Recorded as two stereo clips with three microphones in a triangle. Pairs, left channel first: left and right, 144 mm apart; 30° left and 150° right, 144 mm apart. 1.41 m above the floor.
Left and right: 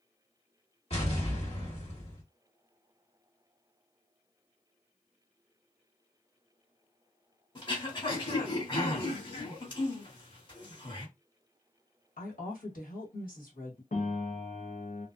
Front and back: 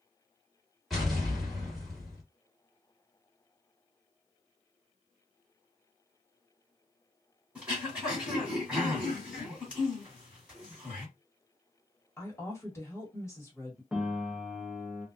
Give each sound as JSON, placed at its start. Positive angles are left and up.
{"t": 0.9, "sound": "an explosion", "azimuth_deg": 120, "distance_m": 1.5}
{"t": 7.5, "sound": "throat clearing", "azimuth_deg": 130, "distance_m": 1.7}
{"t": 12.2, "sound": "a woman speaking", "azimuth_deg": 100, "distance_m": 1.3}
{"t": 13.9, "sound": "a piano", "azimuth_deg": 125, "distance_m": 0.8}